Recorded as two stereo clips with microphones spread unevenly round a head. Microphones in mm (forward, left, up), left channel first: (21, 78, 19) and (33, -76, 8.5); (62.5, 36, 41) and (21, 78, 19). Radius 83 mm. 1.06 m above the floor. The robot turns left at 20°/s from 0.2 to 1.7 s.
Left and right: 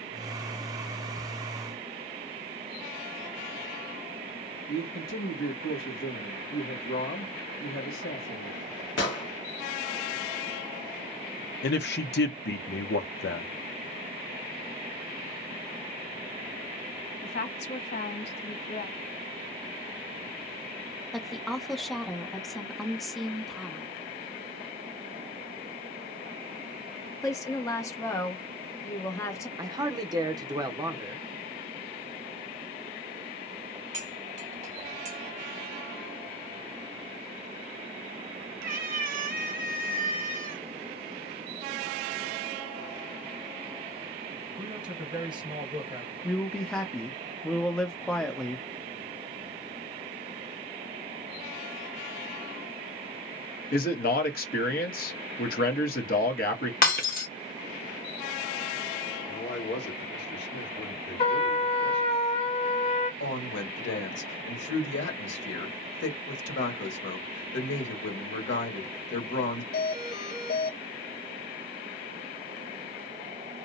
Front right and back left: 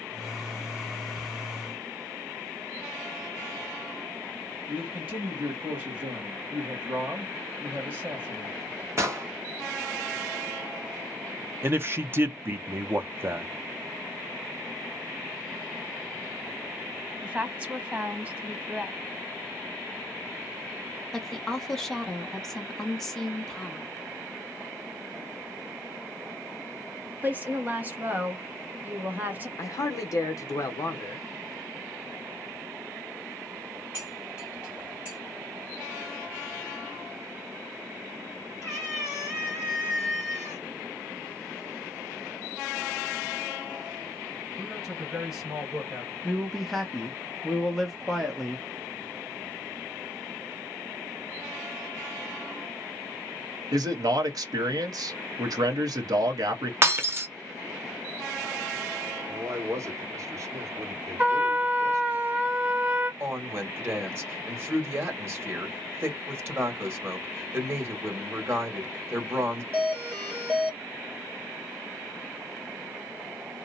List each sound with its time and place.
4.7 s a man speaking: 85° left, 1.4 m
9.0 s an explosion: 110° left, 1.2 m
11.6 s a man speaking: 100° left, 0.5 m
17.2 s a woman speaking: 70° left, 1.2 m
21.1 s a woman speaking: 170° right, 0.5 m
27.2 s a woman speaking: 165° left, 0.7 m
29.6 s a man speaking: 55° right, 0.7 m
33.9 s cutlery clinking: 135° right, 0.9 m
38.6 s a cat meowing: 130° right, 0.8 m
44.6 s a man speaking: 150° right, 1.1 m
46.2 s a man speaking: straight behind, 0.6 m
53.7 s a man speaking: 135° left, 0.8 m
56.8 s breaking glass: 75° left, 0.8 m
59.3 s a man speaking: 115° left, 1.5 m
61.2 s a trumpet: 65° left, 1.3 m
63.2 s a woman speaking: 90° left, 1.4 m
69.7 s a doorbell: 105° left, 1.9 m